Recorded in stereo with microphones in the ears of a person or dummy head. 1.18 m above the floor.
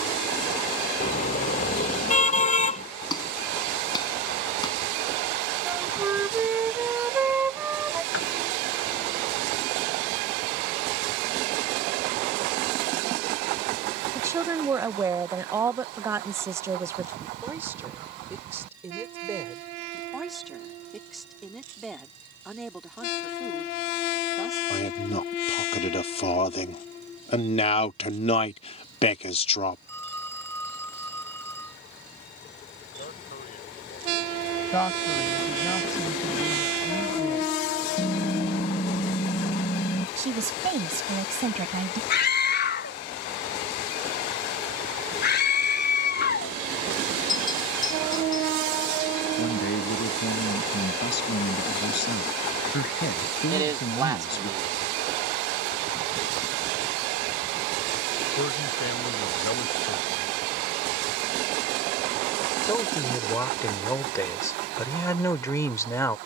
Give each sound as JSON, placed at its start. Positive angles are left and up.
{"t": 1.0, "sound": "a car horn", "side_deg": 40}
{"t": 3.1, "sound": "a clap", "side_deg": 25}
{"t": 5.7, "sound": "a flute", "side_deg": -15}
{"t": 8.1, "sound": "a door slam", "side_deg": 80}
{"t": 14.2, "sound": "a woman speaking", "side_deg": -15}
{"t": 17.2, "sound": "a woman speaking", "side_deg": -10}
{"t": 19.9, "sound": "a woman speaking", "side_deg": -5}
{"t": 24.7, "sound": "a man speaking", "side_deg": 35}
{"t": 29.9, "sound": "a phone ringing", "side_deg": 10}
{"t": 33.0, "sound": "a man speaking", "side_deg": 50}
{"t": 34.7, "sound": "a woman speaking", "side_deg": 20}
{"t": 38.0, "sound": "typing on a keyboard", "side_deg": 30}
{"t": 40.2, "sound": "a woman speaking", "side_deg": -40}
{"t": 42.1, "sound": "a scream", "side_deg": 55}
{"t": 47.3, "sound": "a bell", "side_deg": 25}
{"t": 49.4, "sound": "a man speaking", "side_deg": 65}
{"t": 53.5, "sound": "a man speaking", "side_deg": -25}
{"t": 58.4, "sound": "a man speaking", "side_deg": 90}
{"t": 62.6, "sound": "a man speaking", "side_deg": 15}